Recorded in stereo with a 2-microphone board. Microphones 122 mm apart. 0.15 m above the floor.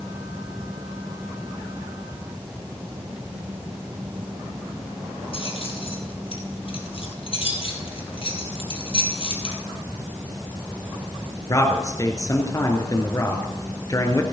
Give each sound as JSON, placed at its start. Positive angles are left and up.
{"t": 5.3, "sound": "keys jangling", "side_deg": 50, "distance_m": 3.0}
{"t": 11.5, "sound": "a man speaking", "side_deg": 30, "distance_m": 2.5}